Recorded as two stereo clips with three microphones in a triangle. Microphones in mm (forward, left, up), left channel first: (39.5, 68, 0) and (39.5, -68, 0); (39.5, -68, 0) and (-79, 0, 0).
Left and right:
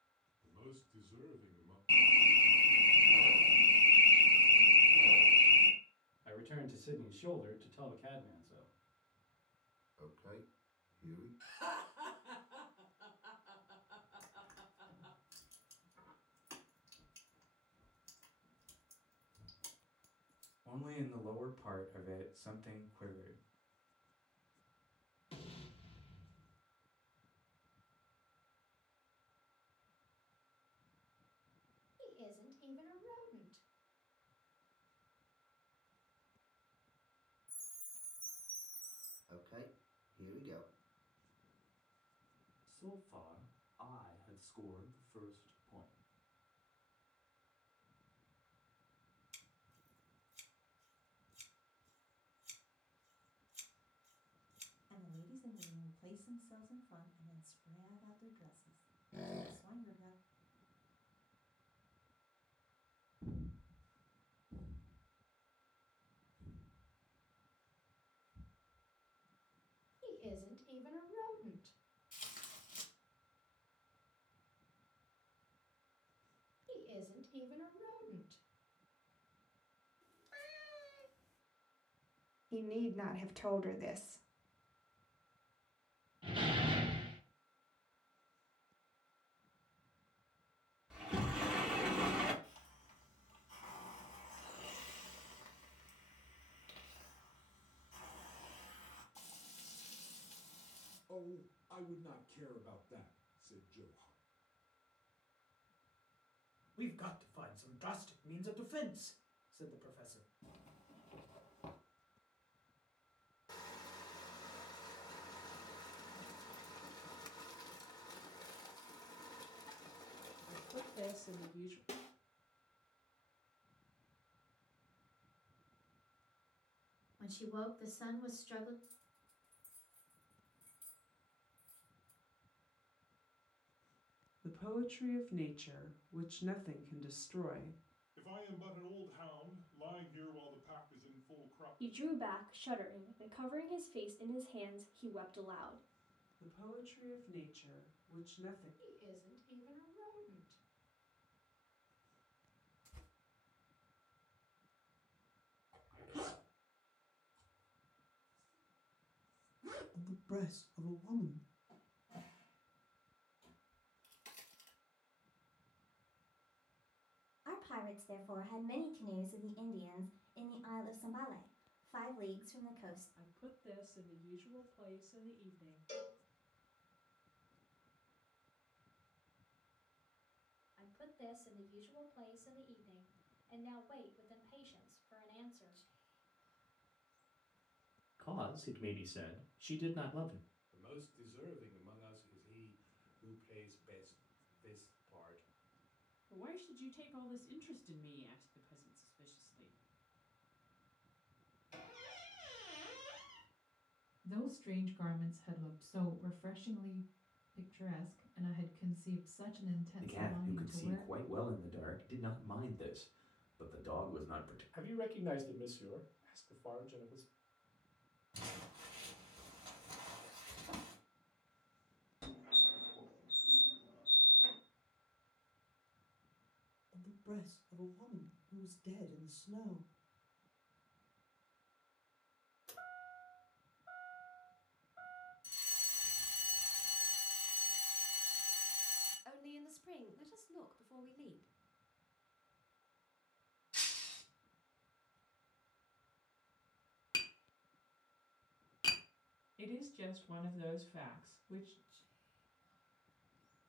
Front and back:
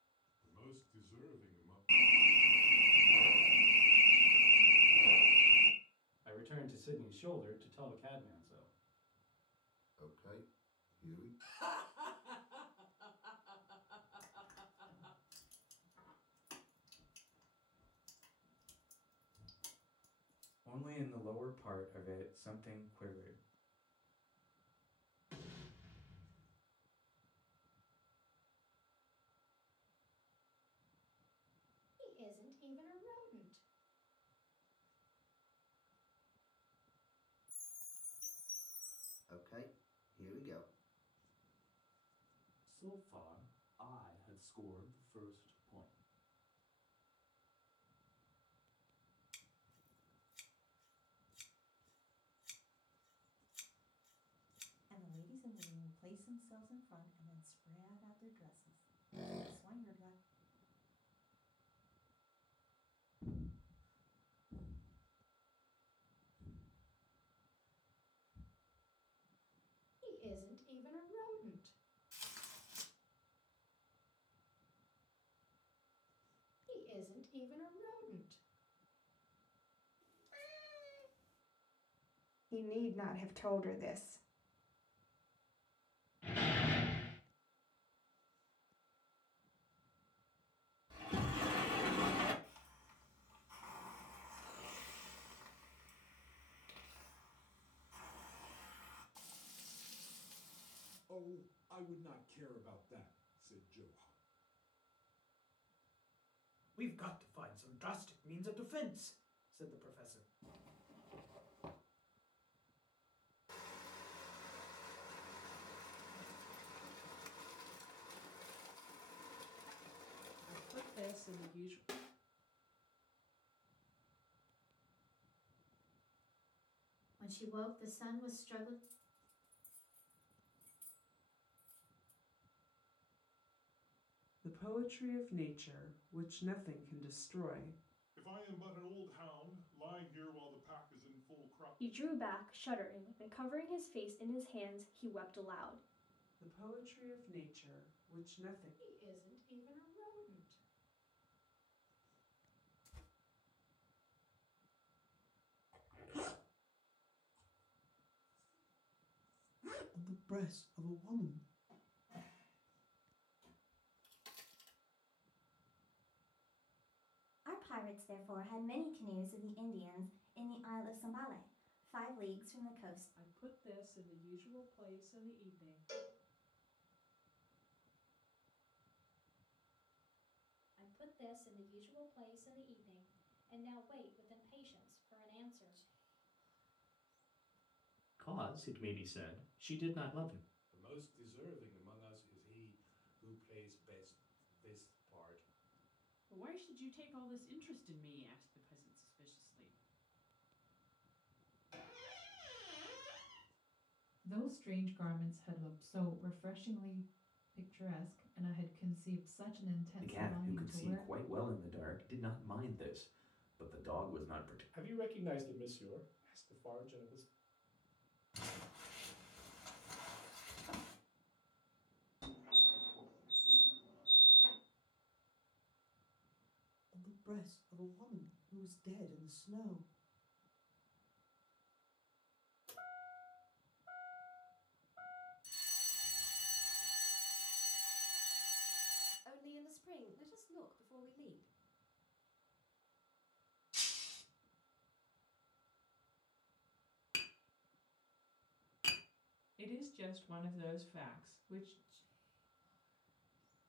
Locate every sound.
0.4 s a man speaking: 85° right, 1.4 m
1.9 s an alarm: 85° right, 1.0 m
6.2 s a man speaking: 100° left, 1.6 m
10.0 s a man speaking: 25° right, 0.7 m
11.4 s laughter: 170° right, 1.1 m
14.2 s crushing: 45° right, 1.4 m
20.6 s a man speaking: 5° right, 1.3 m
25.3 s an explosion: 85° left, 0.5 m
32.0 s a woman speaking: 140° left, 1.9 m
37.5 s a chime: 130° left, 1.6 m
39.3 s a man speaking: 75° right, 0.7 m
42.7 s a man speaking: 170° left, 1.8 m
49.3 s scissors: 120° right, 0.7 m
54.9 s a woman speaking: 115° left, 1.0 m
59.1 s a squeak: 160° left, 1.3 m
63.2 s breathing: 145° right, 1.2 m
70.0 s a woman speaking: 25° left, 1.4 m
72.1 s tearing paper: 85° left, 0.8 m
76.7 s a woman speaking: 70° right, 0.9 m
80.0 s a cat meowing: straight behind, 0.7 m
82.5 s a woman speaking: 5° right, 0.6 m
86.2 s a door slam: 95° right, 0.7 m
90.9 s a sliding door: 175° right, 0.8 m
92.4 s a hiss: 80° left, 0.8 m
99.2 s frying: 60° left, 0.8 m
101.1 s a man speaking: 120° left, 1.1 m
106.8 s a man speaking: 70° left, 1.3 m
110.4 s a zipper: 110° left, 0.7 m
113.5 s crushing: 25° left, 0.5 m
120.5 s a woman speaking: 80° left, 1.1 m
121.9 s a snare drum: 60° left, 0.6 m
127.2 s a woman speaking: 35° left, 1.4 m
128.8 s keys jangling: 145° left, 1.7 m
134.4 s a woman speaking: 15° left, 0.8 m
138.2 s a man speaking: 105° left, 1.2 m
141.8 s a woman speaking: 105° right, 0.7 m
146.4 s a woman speaking: 90° left, 1.6 m
148.8 s a woman speaking: 145° left, 2 m
152.8 s tearing paper: 105° left, 1.5 m
155.7 s a zipper: 145° right, 0.5 m
159.9 s a man speaking: 75° left, 0.6 m
161.7 s a cupboard door: 125° left, 1.0 m
163.7 s a crack: 105° left, 1.5 m
167.4 s a woman speaking: 85° left, 1.2 m
173.2 s a woman speaking: 170° right, 0.7 m
175.9 s a cowbell: 95° left, 1.7 m
180.8 s a woman speaking: 160° left, 1.7 m
185.7 s whispering: 165° left, 0.8 m
188.2 s a man speaking: 35° left, 0.9 m
190.7 s a man speaking: 160° left, 1.3 m
196.3 s a woman speaking: 95° left, 0.7 m
201.7 s a squeak: 90° left, 1.1 m
204.2 s a woman speaking: 125° left, 1.3 m
210.0 s a man speaking: 100° left, 1.3 m
214.7 s a man speaking: 150° left, 1.6 m
218.3 s crumpling: 115° right, 1.2 m
222.2 s a fire alarm: 175° left, 1.8 m
226.9 s a man speaking: 110° left, 1.5 m
232.7 s a chime: 175° right, 0.8 m
235.4 s a fire alarm: 120° left, 2.5 m
239.2 s a woman speaking: 5° left, 0.7 m
243.7 s breaking glass: 10° left, 0.8 m
247.1 s tapping: 30° left, 0.5 m
249.6 s a woman speaking: 105° left, 2 m
251.9 s whispering: 160° left, 1.5 m